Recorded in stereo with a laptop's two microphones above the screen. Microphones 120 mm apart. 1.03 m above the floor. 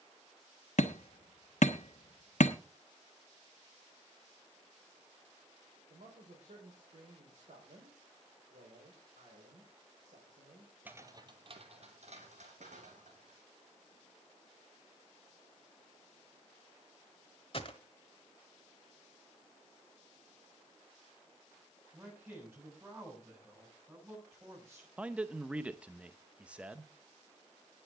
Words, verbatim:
The muscles of certain springs in Scotland, Wales, Ireland, Saxony, I came to the brow of the hill that looked towards... Find it and read it to me, he said.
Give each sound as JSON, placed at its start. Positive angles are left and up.
{"t": 0.8, "sound": "hammering", "side_deg": 70, "distance_m": 1.1}
{"t": 5.9, "sound": "a man speaking", "side_deg": -80, "distance_m": 4.5}
{"t": 10.8, "sound": "footsteps", "side_deg": -15, "distance_m": 1.3}
{"t": 17.5, "sound": "a gunshot", "side_deg": 45, "distance_m": 1.1}
{"t": 21.9, "sound": "a man speaking", "side_deg": -20, "distance_m": 8.0}
{"t": 25.0, "sound": "a man speaking", "side_deg": -10, "distance_m": 0.6}